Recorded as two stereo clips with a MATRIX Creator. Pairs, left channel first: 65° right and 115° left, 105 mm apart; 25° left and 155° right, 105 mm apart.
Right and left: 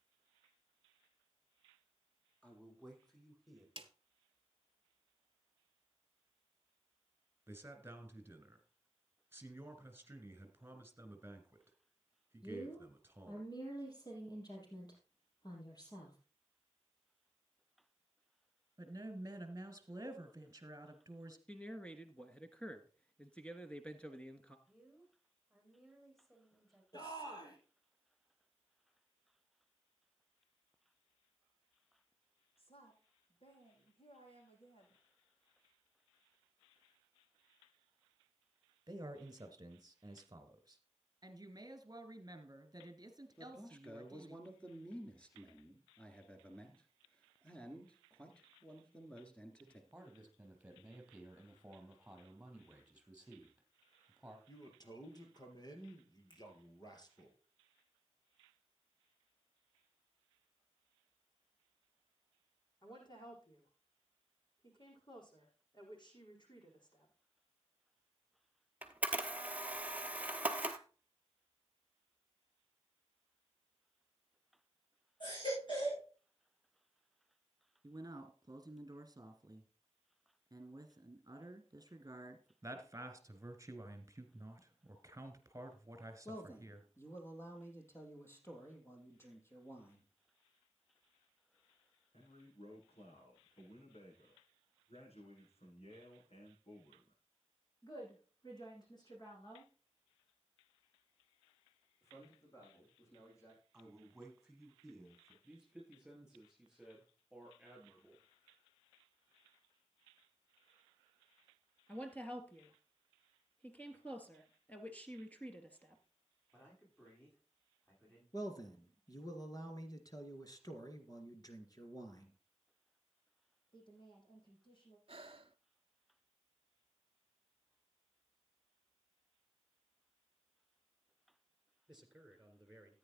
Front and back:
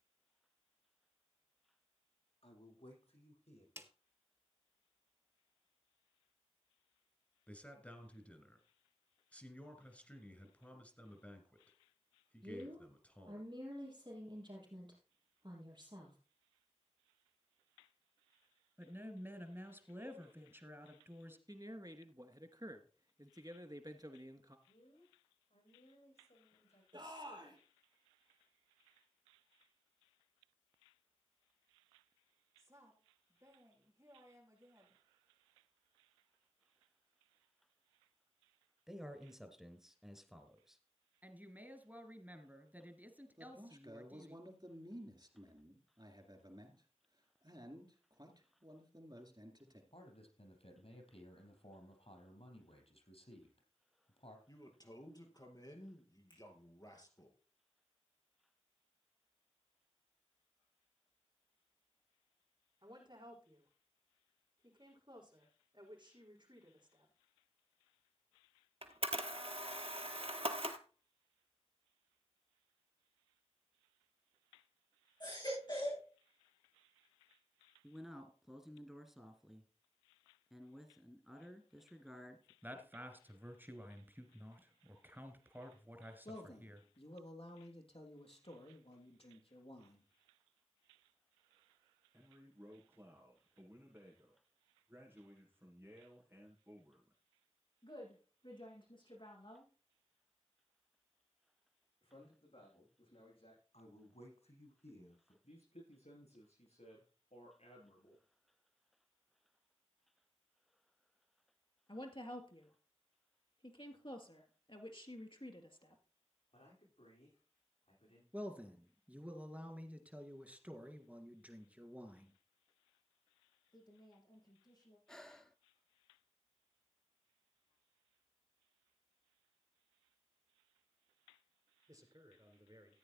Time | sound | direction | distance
2.4 | a man speaking | 10° left | 3 m
3.8 | a snare drum | 145° left | 0.9 m
7.5 | a man speaking | 80° left | 1.8 m
12.4 | a woman speaking | 115° right | 3.5 m
18.8 | a woman speaking | 150° left | 1.5 m
21.5 | a man speaking | 140° right | 1.4 m
24.7 | a woman speaking | 20° left | 5.5 m
26.9 | a shout | 115° right | 4 m
32.6 | a woman speaking | 95° right | 6.5 m
38.9 | a man speaking | 120° left | 1.2 m
41.2 | a woman speaking | 135° left | 1.4 m
43.4 | a man speaking | 145° right | 2.5 m
49.9 | a man speaking | 35° left | 3.5 m
54.5 | a man speaking | 25° right | 3 m
56.3 | a finger snap | 20° right | 6.5 m
62.8 | a woman speaking | 110° right | 5 m
68.8 | a camera shutter | 175° right | 1.1 m
75.2 | a baby crying | 25° right | 8.5 m
77.8 | a man speaking | 120° left | 1.6 m
82.6 | a man speaking | 145° left | 1.5 m
86.2 | a man speaking | straight ahead | 3 m
92.1 | a man speaking | 90° right | 6 m
97.8 | a woman speaking | 15° right | 7.5 m
102.0 | a man speaking | 5° right | 7 m
103.7 | a man speaking | 25° left | 5.5 m
105.4 | a man speaking | 30° left | 9 m
111.9 | a woman speaking | 5° left | 2 m
116.5 | a man speaking | 5° left | 9.5 m
118.3 | a man speaking | 90° right | 1.7 m
123.7 | a woman speaking | 25° right | 6 m
125.1 | breathing | 105° left | 0.6 m
131.9 | a man speaking | 165° right | 2 m